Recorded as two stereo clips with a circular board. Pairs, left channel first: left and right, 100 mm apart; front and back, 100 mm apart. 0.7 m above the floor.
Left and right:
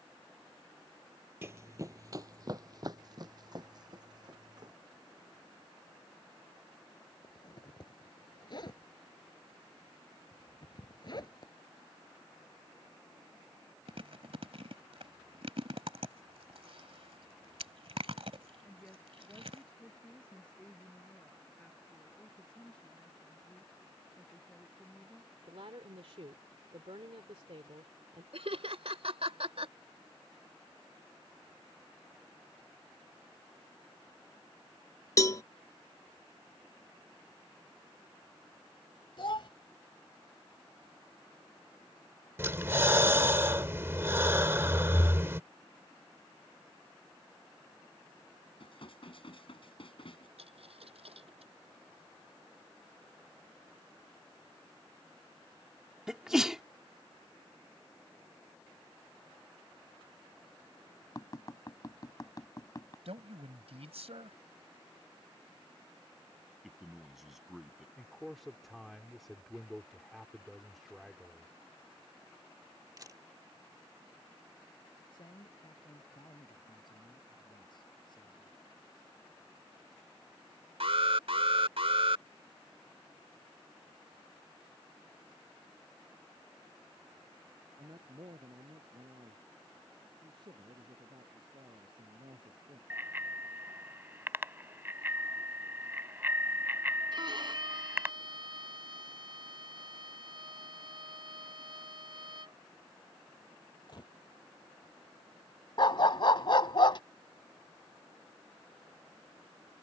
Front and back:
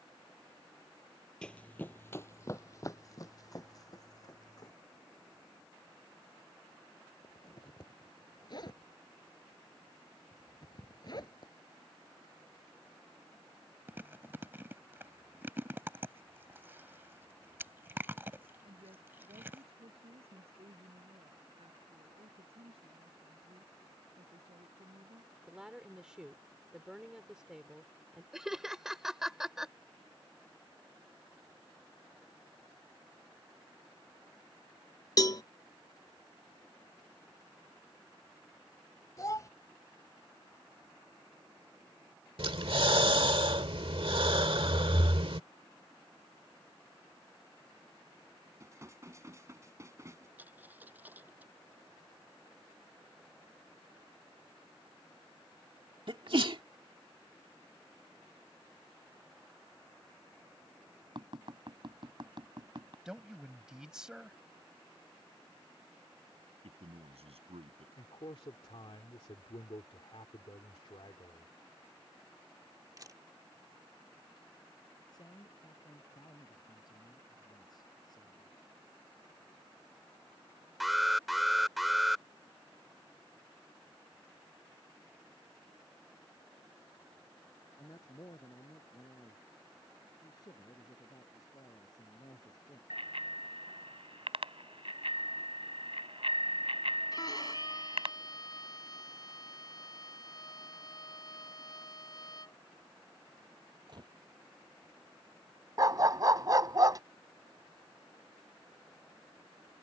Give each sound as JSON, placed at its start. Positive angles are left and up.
{"t": 1.4, "sound": "running footsteps", "azimuth_deg": -65}
{"t": 7.2, "sound": "a zipper", "azimuth_deg": 45}
{"t": 13.9, "sound": "chewing", "azimuth_deg": -110}
{"t": 18.6, "sound": "a woman speaking", "azimuth_deg": 170}
{"t": 25.4, "sound": "a woman speaking", "azimuth_deg": -100}
{"t": 28.3, "sound": "laughter", "azimuth_deg": -95}
{"t": 35.2, "sound": "a cowbell", "azimuth_deg": 40}
{"t": 39.2, "sound": "a child speaking", "azimuth_deg": 55}
{"t": 42.4, "sound": "breathing", "azimuth_deg": -155}
{"t": 48.6, "sound": "dishes clattering", "azimuth_deg": 120}
{"t": 50.4, "sound": "a dropped coin", "azimuth_deg": -110}
{"t": 56.1, "sound": "a sneeze", "azimuth_deg": -175}
{"t": 61.1, "sound": "tapping", "azimuth_deg": 140}
{"t": 63.0, "sound": "a man speaking", "azimuth_deg": -95}
{"t": 66.6, "sound": "a man speaking", "azimuth_deg": 180}
{"t": 68.0, "sound": "a man speaking", "azimuth_deg": 0}
{"t": 73.0, "sound": "a camera shutter", "azimuth_deg": -135}
{"t": 75.1, "sound": "a man speaking", "azimuth_deg": 45}
{"t": 80.8, "sound": "an alarm", "azimuth_deg": -90}
{"t": 87.8, "sound": "a man speaking", "azimuth_deg": -50}
{"t": 92.9, "sound": "a bicycle bell", "azimuth_deg": -160}
{"t": 97.1, "sound": "a violin", "azimuth_deg": -50}
{"t": 103.9, "sound": "a gunshot", "azimuth_deg": 135}
{"t": 105.8, "sound": "a dog barking", "azimuth_deg": 130}